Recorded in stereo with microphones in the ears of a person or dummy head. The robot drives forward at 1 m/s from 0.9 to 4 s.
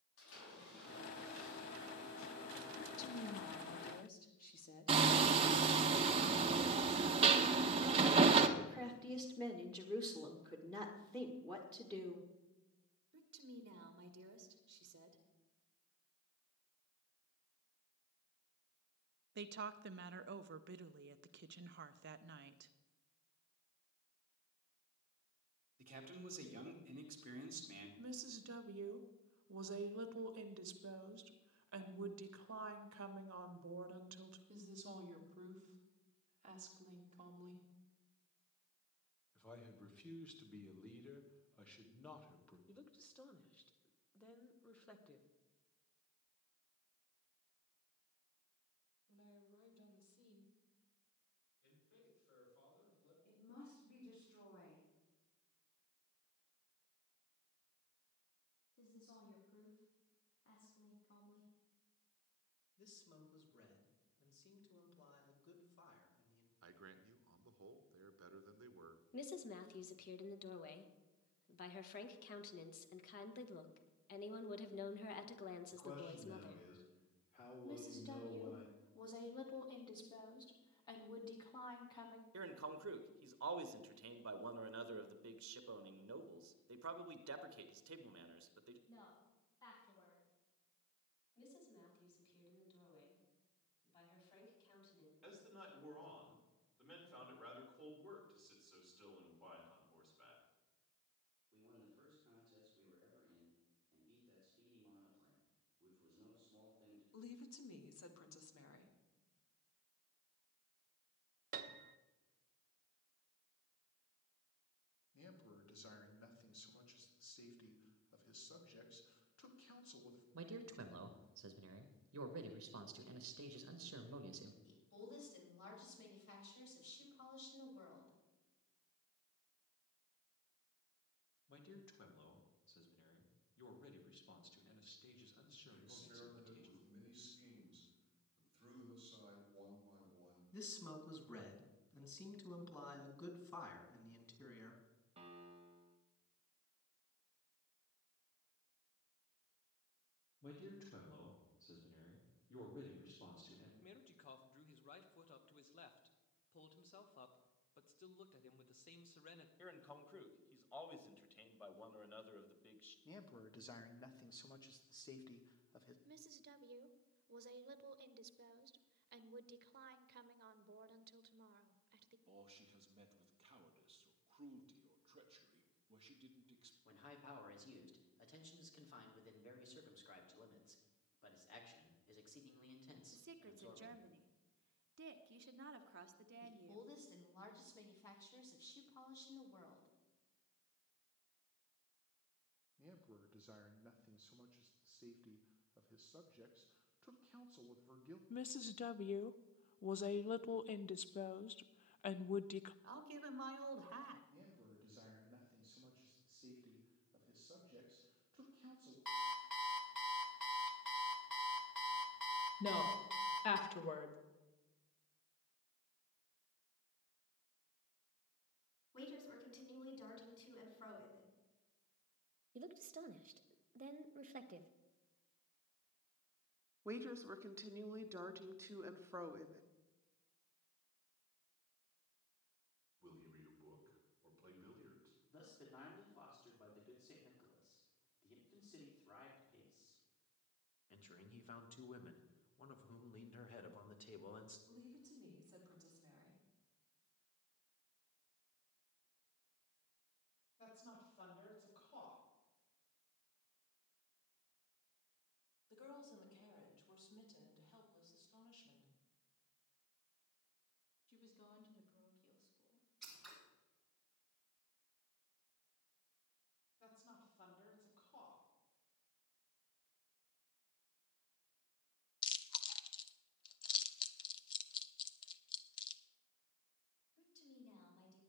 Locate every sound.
0.2 s a splash: 75° left (ahead or behind), 7.5 m; by 2.5 s 85° left, 7.5 m
2.8 s a woman speaking: 70° left (ahead or behind), 1.3 m; by 5.0 s 50° left (ahead or behind), 1.5 m
4.9 s hammering: 35° right (ahead or behind), 0.7 m
8.6 s a woman speaking: 5° left (ahead or behind), 1.3 m
13.1 s a woman speaking: 55° right (ahead or behind), 1.6 m
19.4 s a woman speaking: 55° right (ahead or behind), 0.7 m
25.8 s a man speaking: 40° right (ahead or behind), 2 m
28.0 s a woman speaking: 70° right (ahead or behind), 1.3 m
34.5 s a woman speaking: 30° right (ahead or behind), 2 m
39.4 s a man speaking: 10° left (ahead or behind), 1.9 m
42.7 s a woman speaking: 10° left (ahead or behind), 1.5 m
49.1 s a woman speaking: 80° left, 3 m
51.6 s a man speaking: 60° left (ahead or behind), 8 m
53.2 s a woman speaking: 55° left (ahead or behind), 3 m
58.8 s a woman speaking: 65° left (ahead or behind), 3 m
62.8 s a man speaking: 60° left (ahead or behind), 3.5 m
66.6 s a man speaking: 70° right (ahead or behind), 1.0 m
69.1 s a woman speaking: 50° left (ahead or behind), 1.4 m
75.7 s a man speaking: 40° left (ahead or behind), 4 m
77.6 s a woman speaking: 25° left (ahead or behind), 2.5 m
82.3 s a man speaking: 70° right (ahead or behind), 1.2 m
88.9 s a woman speaking: 25° left (ahead or behind), 3 m
91.3 s a woman speaking: 30° left (ahead or behind), 7 m
95.2 s a man speaking: 5° left (ahead or behind), 5 m
101.5 s a man speaking: 20° right (ahead or behind), 3.5 m
107.1 s a woman speaking: 85° left, 1.9 m
111.5 s a piano: 50° right (ahead or behind), 0.7 m
115.1 s a man speaking: 75° left (ahead or behind), 3 m
120.3 s a man speaking: 80° right, 1.0 m
124.6 s a woman speaking: 70° left (ahead or behind), 6 m
131.5 s a man speaking: 65° left (ahead or behind), 2.5 m
135.7 s a man speaking: 25° right (ahead or behind), 6.5 m
140.5 s a man speaking: 15° left (ahead or behind), 3 m
145.2 s a piano: 25° right (ahead or behind), 1.4 m
150.4 s a man speaking: 45° left (ahead or behind), 2.5 m
153.8 s a man speaking: 45° left (ahead or behind), 1.4 m
159.6 s a man speaking: 10° left (ahead or behind), 1.8 m
163.1 s a man speaking: 25° left (ahead or behind), 1.1 m
166.1 s a woman speaking: 55° right (ahead or behind), 0.9 m
172.3 s a man speaking: 25° right (ahead or behind), 1.6 m
176.8 s a man speaking: 45° left (ahead or behind), 2.5 m
183.1 s a woman speaking: 55° right (ahead or behind), 1.1 m
186.4 s a woman speaking: 20° left (ahead or behind), 2 m
192.8 s a man speaking: centre (ahead or behind), 1.0 m
198.3 s a woman speaking: 40° left (ahead or behind), 0.5 m
202.8 s a man speaking: 70° right (ahead or behind), 1.3 m
204.3 s a man speaking: 20° right (ahead or behind), 2.5 m
209.1 s an alarm clock: centre (ahead or behind), 1.9 m
212.6 s a woman speaking: 35° left (ahead or behind), 1.1 m
218.9 s a woman speaking: 30° left (ahead or behind), 6 m
222.6 s a woman speaking: 35° right (ahead or behind), 0.8 m
226.8 s a woman speaking: 15° right (ahead or behind), 0.8 m
233.0 s a man speaking: 10° right (ahead or behind), 4 m
235.3 s a man speaking: 35° left (ahead or behind), 3 m
240.9 s a man speaking: 45° left (ahead or behind), 1.5 m
244.7 s a woman speaking: 15° right (ahead or behind), 4.5 m
250.6 s a woman speaking: 40° left (ahead or behind), 6.5 m
255.7 s a woman speaking: 75° left (ahead or behind), 5.5 m
261.1 s a woman speaking: 40° left (ahead or behind), 2.5 m
263.0 s scissors: 5° left (ahead or behind), 3.5 m
266.8 s a woman speaking: 45° left (ahead or behind), 4 m
272.2 s chewing: 25° left (ahead or behind), 0.8 m
277.2 s a woman speaking: 70° left (ahead or behind), 6 m